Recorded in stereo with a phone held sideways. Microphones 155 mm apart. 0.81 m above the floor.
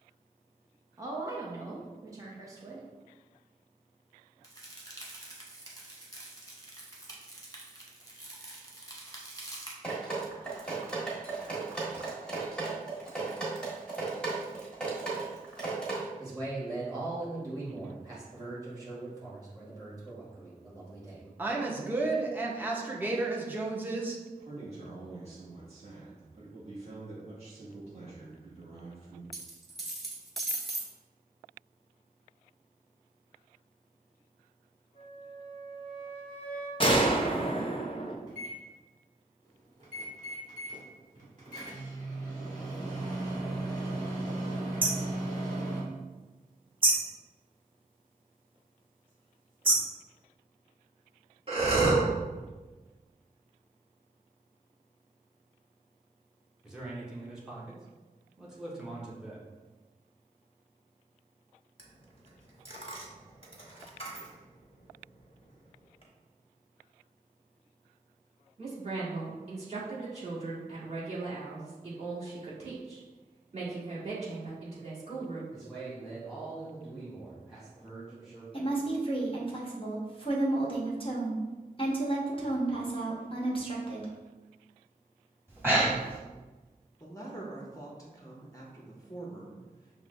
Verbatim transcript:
Oh, I don't know, returned Hurstwood. His way led all in the dewy morn, past the verge of Sherwood Forest, where the birds were welcoming the lovely day. I'm as good an astrogator as Jones is. Partings are always somewhat sad, but it will be found that much simple pleasure to be derived from Is there anything in his pockets? Let's lift him onto the bed. Miss Bramble instructed the children at regular hours in all she could teach, making her bedchamber into their schoolroom. His way led all in the dewy morn, past the verge of Sherwood. It must be free and flexible for the molding of tone, and to let the tone pass out unobstructed. The latter are thought to come after the former,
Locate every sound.
1.0 s a woman speaking: 20° right (ahead or behind), 0.6 m
4.4 s a crack: 25° left (ahead or behind), 0.8 m
9.8 s dripping: 5° left (ahead or behind), 1.2 m
16.2 s a man speaking: 25° right (ahead or behind), 1.6 m
21.4 s a woman speaking: 15° right (ahead or behind), 0.6 m
24.4 s a man speaking: 45° right (ahead or behind), 1.1 m
29.3 s a dropped coin: centre (ahead or behind), 0.9 m
35.0 s a flute: 35° left (ahead or behind), 1.0 m
36.8 s a gunshot: 35° left (ahead or behind), 0.5 m
38.3 s a microwave: 50° right (ahead or behind), 1.9 m
44.8 s hammering: 35° right (ahead or behind), 0.8 m
51.5 s breathing: 40° right (ahead or behind), 1.4 m
56.6 s a man speaking: 5° right (ahead or behind), 0.8 m
61.8 s a dropped coin: 40° left (ahead or behind), 0.9 m
68.6 s a woman speaking: 45° right (ahead or behind), 1.5 m
75.5 s a man speaking: centre (ahead or behind), 1.0 m
78.5 s a woman speaking: 35° left (ahead or behind), 0.8 m
85.5 s breathing: 15° right (ahead or behind), 1.3 m
87.0 s a man speaking: 20° left (ahead or behind), 0.7 m